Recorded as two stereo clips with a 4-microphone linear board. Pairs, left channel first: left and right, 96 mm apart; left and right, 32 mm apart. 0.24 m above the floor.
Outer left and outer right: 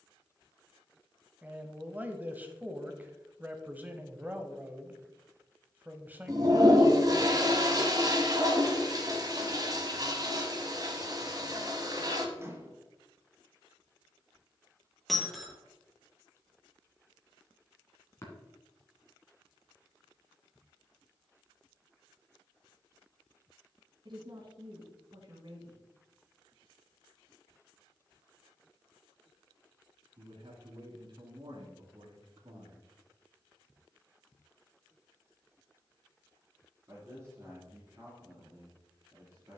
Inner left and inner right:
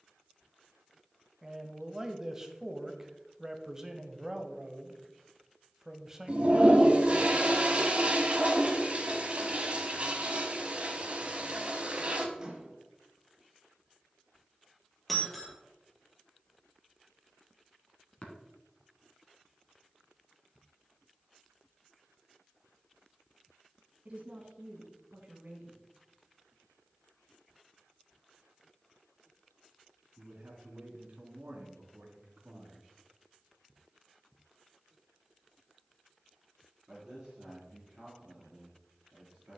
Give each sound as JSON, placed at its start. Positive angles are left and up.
{"t": 1.4, "sound": "a man speaking", "side_deg": -20, "distance_m": 0.9}
{"t": 6.3, "sound": "a toilet flushing", "side_deg": -45, "distance_m": 1.4}
{"t": 12.4, "sound": "a microwave", "side_deg": -30, "distance_m": 1.5}
{"t": 15.1, "sound": "breaking glass", "side_deg": 0, "distance_m": 2.5}
{"t": 18.2, "sound": "tapping", "side_deg": 35, "distance_m": 2.0}
{"t": 24.1, "sound": "a woman speaking", "side_deg": -55, "distance_m": 2.0}
{"t": 30.2, "sound": "a man speaking", "side_deg": -60, "distance_m": 2.5}
{"t": 36.9, "sound": "a man speaking", "side_deg": -30, "distance_m": 3.5}